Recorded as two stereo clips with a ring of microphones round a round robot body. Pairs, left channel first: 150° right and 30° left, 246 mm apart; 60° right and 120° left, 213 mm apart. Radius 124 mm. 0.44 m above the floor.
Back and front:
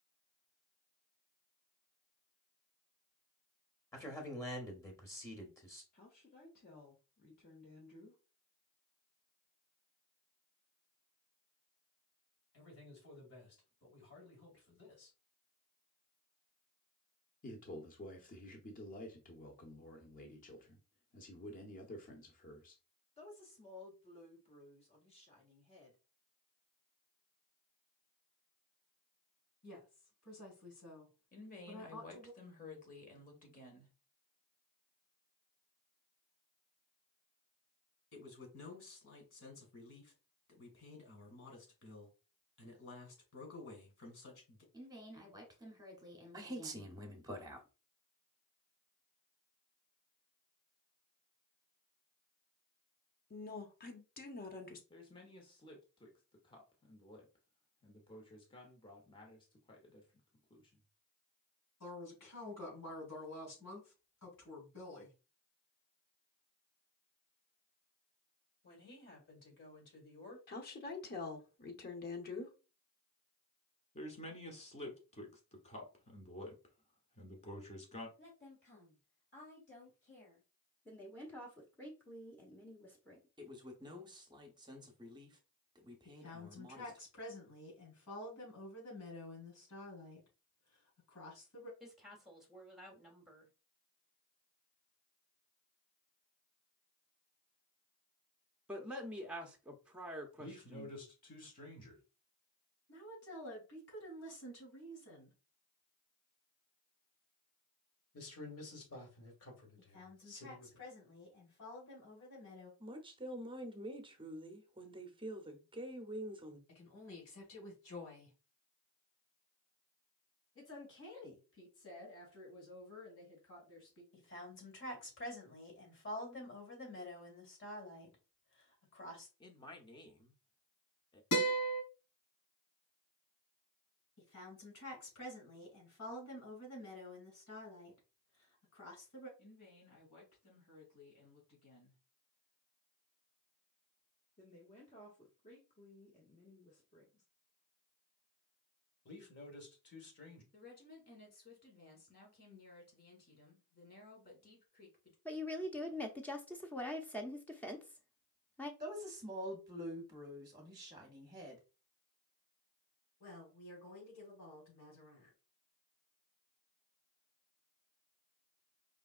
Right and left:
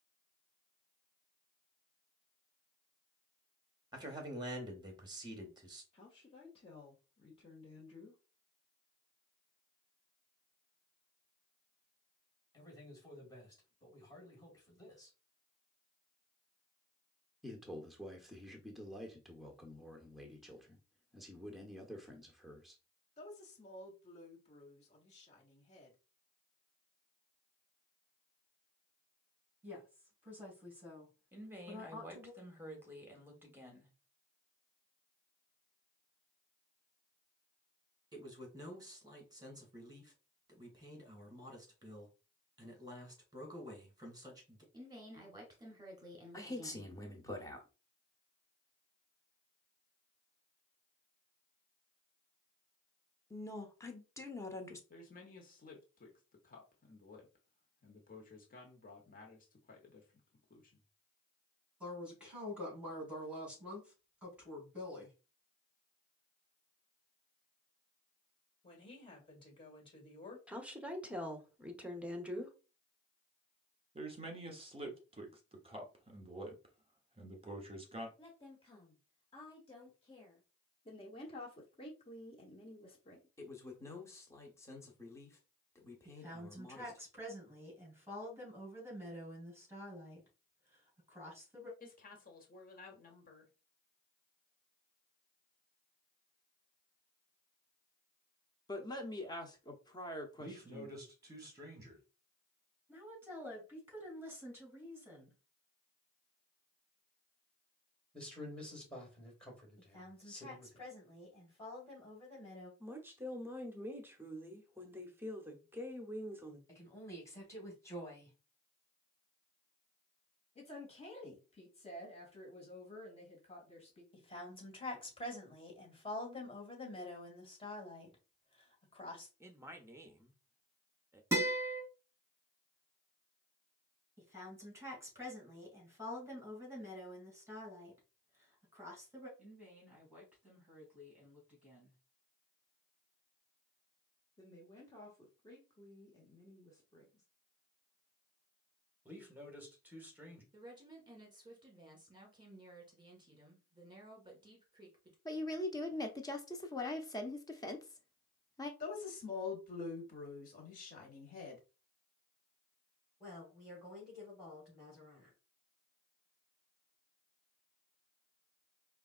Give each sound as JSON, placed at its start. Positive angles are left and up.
{"t": 3.9, "sound": "a man speaking", "azimuth_deg": 150, "distance_m": 1.0}
{"t": 5.9, "sound": "a woman speaking", "azimuth_deg": -115, "distance_m": 1.3}
{"t": 12.5, "sound": "a man speaking", "azimuth_deg": -130, "distance_m": 2.5}
{"t": 17.4, "sound": "a man speaking", "azimuth_deg": -150, "distance_m": 0.9}
{"t": 23.2, "sound": "a woman speaking", "azimuth_deg": -100, "distance_m": 1.5}
{"t": 29.6, "sound": "a woman speaking", "azimuth_deg": -160, "distance_m": 3.5}
{"t": 31.3, "sound": "a woman speaking", "azimuth_deg": -170, "distance_m": 1.4}
{"t": 38.1, "sound": "a man speaking", "azimuth_deg": -170, "distance_m": 2.0}
{"t": 44.7, "sound": "a woman speaking", "azimuth_deg": 80, "distance_m": 1.4}
{"t": 46.3, "sound": "a man speaking", "azimuth_deg": -15, "distance_m": 0.9}
{"t": 53.3, "sound": "a woman speaking", "azimuth_deg": -130, "distance_m": 1.1}
{"t": 54.9, "sound": "a man speaking", "azimuth_deg": -85, "distance_m": 1.1}
{"t": 61.8, "sound": "a woman speaking", "azimuth_deg": -155, "distance_m": 3.5}
{"t": 68.6, "sound": "a woman speaking", "azimuth_deg": -120, "distance_m": 2.0}
{"t": 70.5, "sound": "a woman speaking", "azimuth_deg": -160, "distance_m": 1.0}
{"t": 74.0, "sound": "a man speaking", "azimuth_deg": 165, "distance_m": 1.5}
{"t": 78.2, "sound": "a woman speaking", "azimuth_deg": -115, "distance_m": 1.6}
{"t": 80.8, "sound": "a woman speaking", "azimuth_deg": -75, "distance_m": 1.1}
{"t": 83.4, "sound": "a man speaking", "azimuth_deg": -5, "distance_m": 1.0}
{"t": 86.0, "sound": "a woman speaking", "azimuth_deg": -165, "distance_m": 3.5}
{"t": 91.8, "sound": "a woman speaking", "azimuth_deg": -60, "distance_m": 1.3}
{"t": 98.7, "sound": "a man speaking", "azimuth_deg": -45, "distance_m": 0.7}
{"t": 100.4, "sound": "a man speaking", "azimuth_deg": 180, "distance_m": 1.5}
{"t": 102.9, "sound": "a woman speaking", "azimuth_deg": -160, "distance_m": 3.0}
{"t": 108.1, "sound": "a man speaking", "azimuth_deg": -145, "distance_m": 2.5}
{"t": 109.8, "sound": "a woman speaking", "azimuth_deg": -135, "distance_m": 2.5}
{"t": 112.8, "sound": "a woman speaking", "azimuth_deg": 55, "distance_m": 0.8}
{"t": 116.7, "sound": "a woman speaking", "azimuth_deg": -135, "distance_m": 2.5}
{"t": 120.5, "sound": "a woman speaking", "azimuth_deg": -120, "distance_m": 2.0}
{"t": 124.1, "sound": "a woman speaking", "azimuth_deg": -120, "distance_m": 2.0}
{"t": 129.4, "sound": "a man speaking", "azimuth_deg": 175, "distance_m": 0.7}
{"t": 131.3, "sound": "a guitar", "azimuth_deg": -165, "distance_m": 3.0}
{"t": 134.2, "sound": "a woman speaking", "azimuth_deg": -165, "distance_m": 3.0}
{"t": 139.4, "sound": "a woman speaking", "azimuth_deg": -155, "distance_m": 2.5}
{"t": 144.4, "sound": "a woman speaking", "azimuth_deg": -120, "distance_m": 1.3}
{"t": 149.1, "sound": "a man speaking", "azimuth_deg": -160, "distance_m": 1.6}
{"t": 150.5, "sound": "a woman speaking", "azimuth_deg": 180, "distance_m": 1.8}
{"t": 155.2, "sound": "a woman speaking", "azimuth_deg": -80, "distance_m": 0.7}
{"t": 158.8, "sound": "a woman speaking", "azimuth_deg": -40, "distance_m": 1.1}
{"t": 163.2, "sound": "a woman speaking", "azimuth_deg": -150, "distance_m": 3.0}